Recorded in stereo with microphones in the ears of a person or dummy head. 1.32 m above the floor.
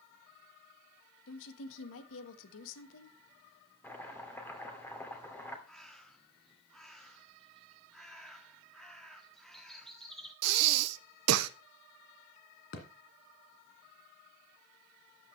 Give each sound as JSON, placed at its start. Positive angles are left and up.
{"t": 1.3, "sound": "a woman speaking", "side_deg": 75, "distance_m": 1.4}
{"t": 3.8, "sound": "chopping", "side_deg": 10, "distance_m": 2.0}
{"t": 5.7, "sound": "a bird", "side_deg": 0, "distance_m": 1.4}
{"t": 10.4, "sound": "breathing", "side_deg": -80, "distance_m": 0.7}
{"t": 12.7, "sound": "a thud", "side_deg": 50, "distance_m": 1.9}